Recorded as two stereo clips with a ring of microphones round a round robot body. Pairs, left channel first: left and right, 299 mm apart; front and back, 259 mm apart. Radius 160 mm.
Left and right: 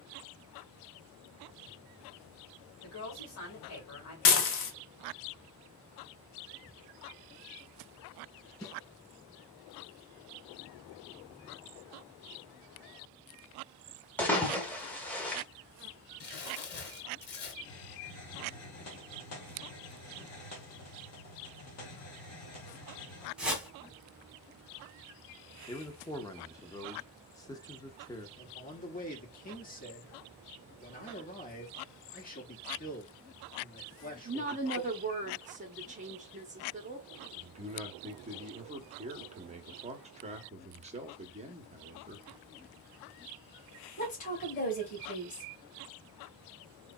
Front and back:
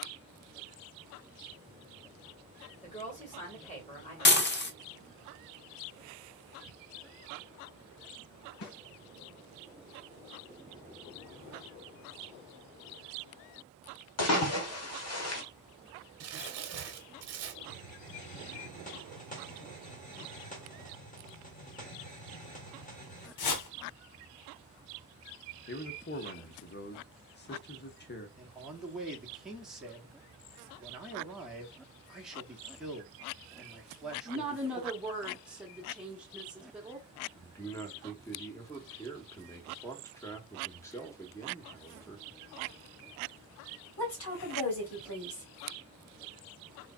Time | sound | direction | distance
2.8 | a woman speaking | 60° left | 1.8 m
4.2 | dishes clattering | 45° left | 0.9 m
8.6 | a snare drum | 10° left | 2 m
14.2 | a splash | 5° left | 1.2 m
16.2 | crumpling | 150° left | 1.0 m
17.6 | a hiss | 60° left | 1.6 m
23.4 | a whoosh | 5° right | 0.9 m
25.7 | a man speaking | 20° left | 0.8 m
28.4 | a man speaking | 95° left | 1.3 m
34.2 | a woman speaking | 100° right | 0.9 m
37.4 | a man speaking | 60° right | 0.9 m
44.0 | a woman speaking | 25° left | 2.5 m